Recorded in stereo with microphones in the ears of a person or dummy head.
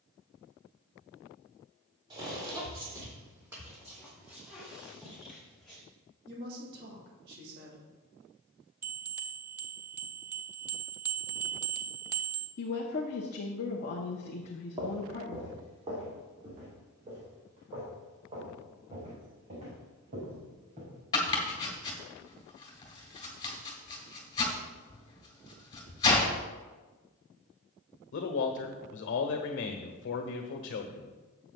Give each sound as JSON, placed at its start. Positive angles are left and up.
{"t": 2.1, "sound": "footsteps", "side_deg": -30, "distance_m": 3.0}
{"t": 6.3, "sound": "a woman speaking", "side_deg": -65, "distance_m": 2.5}
{"t": 8.8, "sound": "a bell", "side_deg": -10, "distance_m": 0.5}
{"t": 12.6, "sound": "a woman speaking", "side_deg": 35, "distance_m": 0.9}
{"t": 14.8, "sound": "footsteps", "side_deg": -30, "distance_m": 2.5}
{"t": 21.1, "sound": "chopping", "side_deg": 25, "distance_m": 2.0}
{"t": 28.1, "sound": "a man speaking", "side_deg": 65, "distance_m": 1.3}